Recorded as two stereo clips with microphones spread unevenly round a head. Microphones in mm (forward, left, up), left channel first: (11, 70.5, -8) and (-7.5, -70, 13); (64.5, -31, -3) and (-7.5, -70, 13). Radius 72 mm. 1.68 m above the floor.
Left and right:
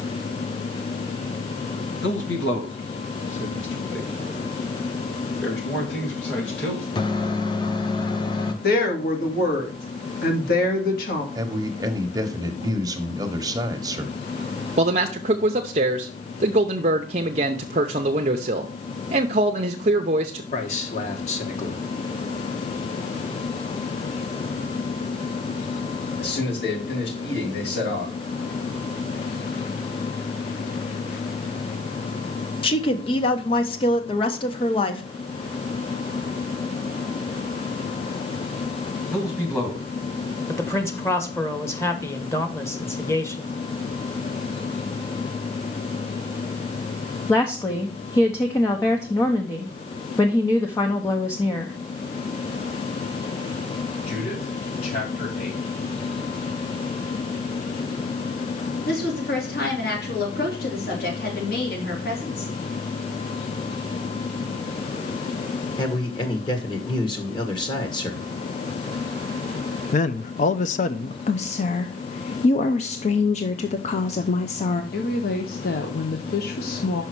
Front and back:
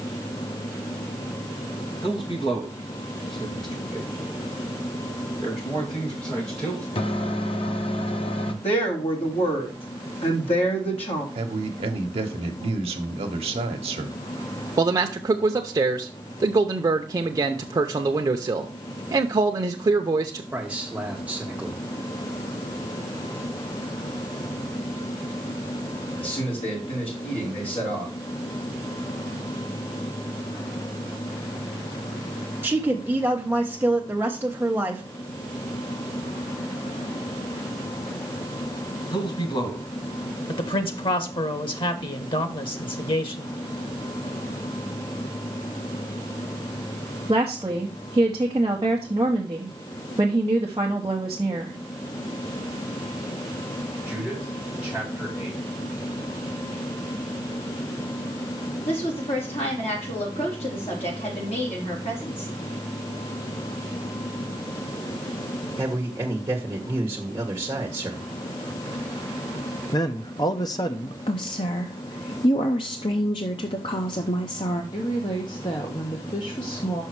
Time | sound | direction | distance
2.0 | a man speaking | 90° left | 2 m
7.0 | a microwave | 20° left | 0.8 m
8.6 | a woman speaking | 55° left | 2.5 m
11.3 | a man speaking | 165° right | 1.1 m
14.8 | a man speaking | 125° right | 0.7 m
20.5 | a man speaking | 130° left | 1.6 m
26.2 | a man speaking | 75° left | 5.5 m
32.6 | a woman speaking | 140° left | 1.0 m
39.1 | a man speaking | 10° left | 2.5 m
40.5 | a man speaking | 10° left | 1.4 m
47.3 | a woman speaking | 155° left | 0.8 m
54.1 | a man speaking | 115° left | 4.5 m
58.9 | a woman speaking | 60° left | 3.5 m
65.8 | a man speaking | 145° left | 1.4 m
69.9 | a man speaking | 70° left | 0.6 m
71.3 | a woman speaking | 45° left | 0.6 m
74.9 | a woman speaking | 75° left | 1.0 m